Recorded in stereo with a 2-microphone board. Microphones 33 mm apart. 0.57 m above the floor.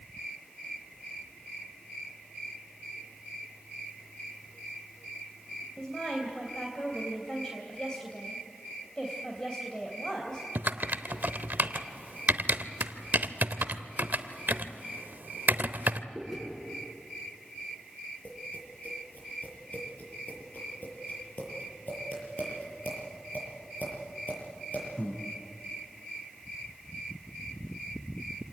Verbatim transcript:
His mind went back over the adventure of yesterday, if of yesterday it was.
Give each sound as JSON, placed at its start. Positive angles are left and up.
{"t": 5.8, "sound": "a woman speaking", "side_deg": 25, "distance_m": 3.0}
{"t": 10.6, "sound": "typing on a keyboard", "side_deg": -80, "distance_m": 0.8}
{"t": 16.1, "sound": "chewing", "side_deg": 0, "distance_m": 6.5}
{"t": 18.2, "sound": "tapping", "side_deg": 55, "distance_m": 7.0}
{"t": 25.0, "sound": "breathing", "side_deg": 40, "distance_m": 3.5}